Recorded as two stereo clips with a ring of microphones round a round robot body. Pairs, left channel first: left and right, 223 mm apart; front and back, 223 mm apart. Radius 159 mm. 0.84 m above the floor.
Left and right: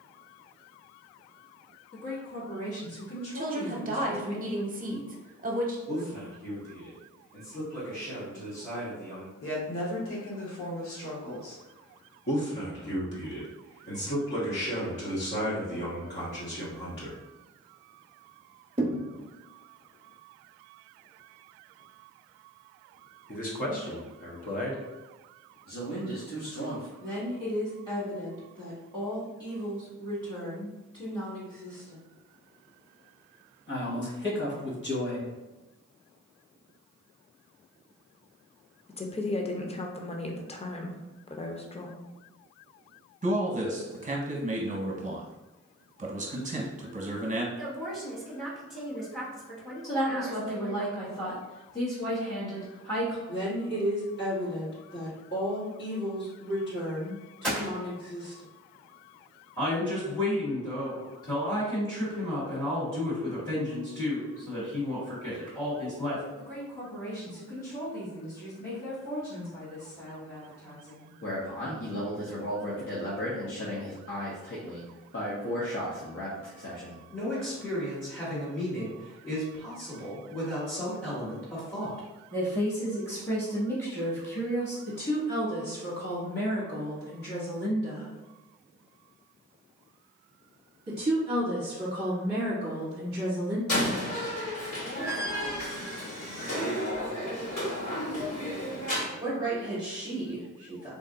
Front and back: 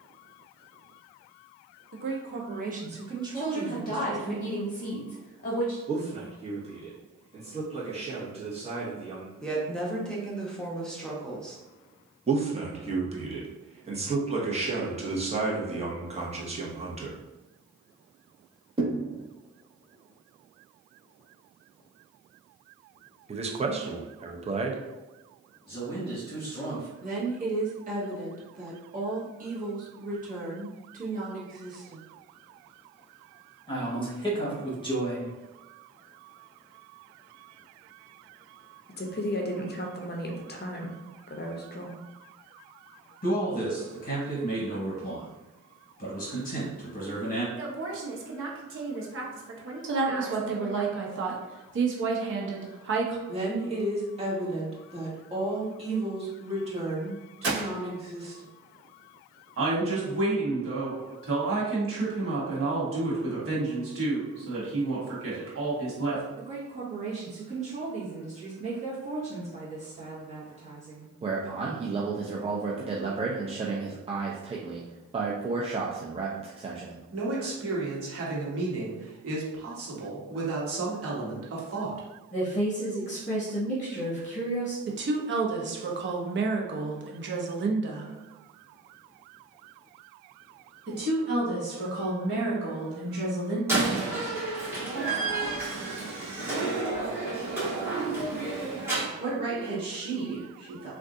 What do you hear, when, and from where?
1.9 s a woman speaking: 160° left, 0.9 m; by 4.3 s 90° left, 1.8 m
3.4 s a woman speaking: 50° right, 0.8 m
5.9 s a man speaking: 130° left, 1.2 m
9.4 s a woman speaking: 85° left, 1.0 m
12.3 s a man speaking: 120° left, 1.1 m
18.8 s a thud: 130° right, 0.5 m
23.3 s a man speaking: 125° left, 0.6 m
25.7 s a man speaking: 65° left, 1.5 m
27.0 s a woman speaking: 155° left, 1.2 m
33.7 s a man speaking: 65° left, 1.3 m
38.9 s a woman speaking: 30° left, 0.6 m
43.2 s a man speaking: 45° right, 1.0 m
47.6 s a woman speaking: straight behind, 0.8 m
49.8 s a woman speaking: 165° left, 0.8 m
53.3 s a woman speaking: 120° left, 1.6 m
57.4 s a gunshot: 175° left, 1.4 m
59.6 s a woman speaking: 165° left, 1.5 m
66.4 s a woman speaking: 130° left, 1.2 m
71.2 s a man speaking: 120° left, 0.6 m
77.1 s a man speaking: 175° left, 1.1 m
82.3 s a woman speaking: 25° left, 1.1 m
84.9 s a woman speaking: 140° left, 0.8 m
90.9 s a woman speaking: 155° right, 1.3 m
93.7 s a door slam: 100° left, 1.8 m
99.2 s a woman speaking: 145° right, 0.9 m